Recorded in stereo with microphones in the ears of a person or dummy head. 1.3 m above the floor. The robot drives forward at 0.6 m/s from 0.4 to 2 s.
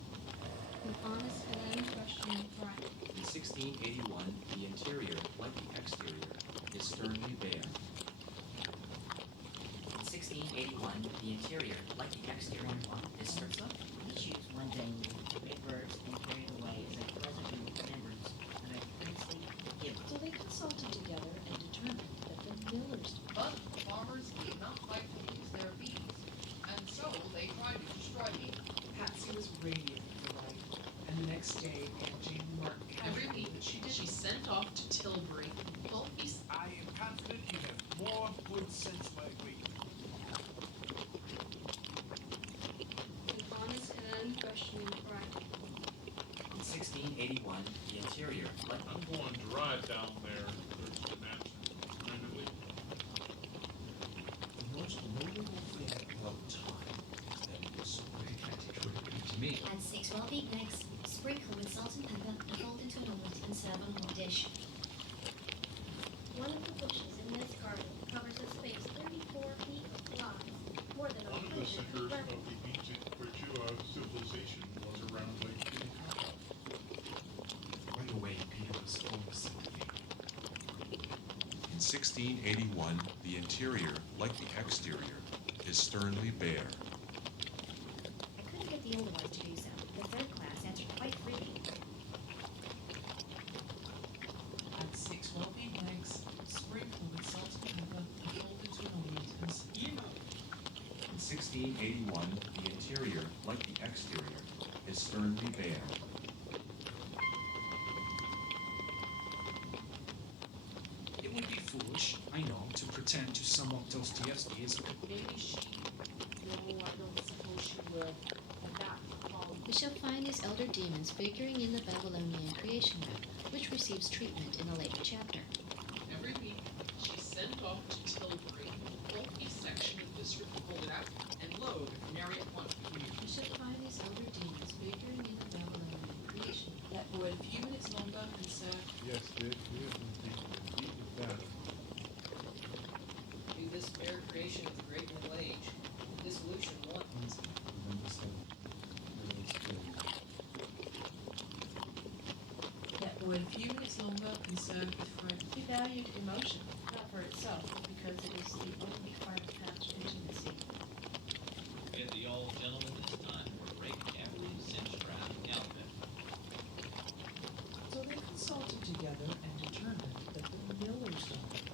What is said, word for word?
An honest and unquestioning pride. In sixteen eighty-one, the interior, like the exterior, is sternly bare. In sixteen eighty-one, the interior, like the exterior, is sternly bare. He choose one day to big birds and carried away as a pleasant remembrance of a princely gift. So they consulted together and determined that the millers. But the farmers did not like to lose their bees, and so they tried to destroy me. Patsy was radiant with delight, and the next day Aunt Jane remarked every week that she did. She sent off to Tilbury bullies. I am confident you have more good sense, my queen. An honest and unquestioning pride. In sixteen eighty-one, the interior, like I'm going to drive down there. There's the maps. The most notable thing about time is that it was so big that it would be to me. And six well beat eggs, sprinkle with salt and pepper, and fold into an omelet and serve on a hot dish. One of the bushes in this garden covers a space thirty-four feet wide, more than a hundred feet. One of the centers of the ancient Quichua civilization was around Lake Titicaca. Right away, Peter was full of sympathy. In sixteen eighty-one, the interior, like the exterior, is sternly bare. I couldn't get the older ones to do so. The third class answered quite freely. Add six well-being eggs, sprinkle with salt and pepper, and fold into an omelet and steam. In sixteen eighty-one, the interior, like the exterior, is sternly bare. It would be foolish, I know, to pretend to sum up Dostoevsky as a... Maybe she... No, I don't suppose she would. But that called... We shall find these elder demons figuring in the Babylonian creation myth, which receives treatment in a later chapter. Every week, she sent off to Tilbury the bulky section of this folded out, and lo, the canary at once became... We shall find these elder demons figuring in the Babylonian creation myth. That would few minutes longer and so... Yes, there is indeed. To this fair creation of the great Middle Age, dissolution one. That would few minutes longer concern with Freud. He valued emotion, not for itself, but because it is the only final path to intimacy. And the old gentleman this time were raked carefully cinched around the outfit. So they consulted together and determined that the miller's daughter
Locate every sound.
0.8 s a woman speaking: 15° left (ahead or behind), 2 m; by 2.9 s 25° left (ahead or behind), 1.6 m
3.1 s a man speaking: 25° right (ahead or behind), 1.0 m
9.9 s a man speaking: 5° left (ahead or behind), 1.3 m
12.4 s a man speaking: 40° left (ahead or behind), 1.0 m
14.0 s a man speaking: 15° right (ahead or behind), 1.9 m
20.1 s a woman speaking: 25° left (ahead or behind), 0.8 m
23.3 s a woman speaking: 50° left (ahead or behind), 1.7 m
28.9 s a woman speaking: 50° left (ahead or behind), 1.6 m
33.0 s a woman speaking: 80° right, 1.0 m
36.5 s a man speaking: 35° left (ahead or behind), 0.7 m
43.3 s a woman speaking: 60° right (ahead or behind), 1.4 m
46.5 s a man speaking: 50° left (ahead or behind), 1.5 m
48.9 s a man speaking: 5° left (ahead or behind), 1.4 m
54.6 s a man speaking: 55° left (ahead or behind), 1.7 m
58.2 s a man speaking: 50° right (ahead or behind), 0.6 m
59.6 s a woman speaking: 85° right, 1.2 m
66.3 s a woman speaking: 20° left (ahead or behind), 0.9 m
71.2 s a man speaking: 15° right (ahead or behind), 1.3 m
77.9 s a man speaking: centre (ahead or behind), 1.4 m
81.7 s a man speaking: 50° left (ahead or behind), 0.6 m
88.4 s a woman speaking: 50° left (ahead or behind), 0.6 m
94.8 s a woman speaking: 65° right (ahead or behind), 1.1 m
99.7 s a man speaking: 70° right (ahead or behind), 1.3 m
101.1 s a man speaking: 15° right (ahead or behind), 1.1 m
107.2 s a flute: 55° right (ahead or behind), 1.5 m
111.2 s a man speaking: 55° left (ahead or behind), 0.8 m
115.0 s a woman speaking: 35° right (ahead or behind), 1.0 m
119.7 s a woman speaking: 45° left (ahead or behind), 0.6 m
126.1 s a woman speaking: 65° right (ahead or behind), 1.3 m
130.5 s a man speaking: 65° left (ahead or behind), 1.5 m
133.2 s a woman speaking: 80° right, 0.7 m
136.9 s a woman speaking: 25° right (ahead or behind), 1.6 m
139.0 s a man speaking: 15° left (ahead or behind), 0.5 m
143.6 s a man speaking: 35° left (ahead or behind), 1.1 m
147.1 s a man speaking: 50° left (ahead or behind), 1.5 m
153.0 s a woman speaking: 65° left (ahead or behind), 1.2 m
155.6 s a woman speaking: 25° left (ahead or behind), 1.3 m
161.7 s a man speaking: 35° right (ahead or behind), 1.0 m
167.9 s a woman speaking: 75° left (ahead or behind), 1.2 m